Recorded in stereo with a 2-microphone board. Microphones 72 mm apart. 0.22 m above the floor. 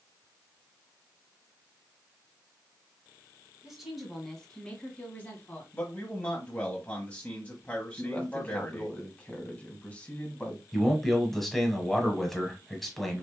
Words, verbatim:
This changeableness can make her feel resentful. But we will not dwell upon the scenes of piracy He and left the barbarity. capital in a carriage and proceeded by... You won't be able to stay in the water with her, explained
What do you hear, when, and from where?
3.6 s a woman speaking: 10° right (ahead or behind), 1.7 m; by 5.6 s 30° left (ahead or behind), 1.7 m
5.7 s a man speaking: 20° left (ahead or behind), 1.0 m
8.0 s a man speaking: 15° left (ahead or behind), 1.3 m
10.7 s a man speaking: 5° left (ahead or behind), 1.3 m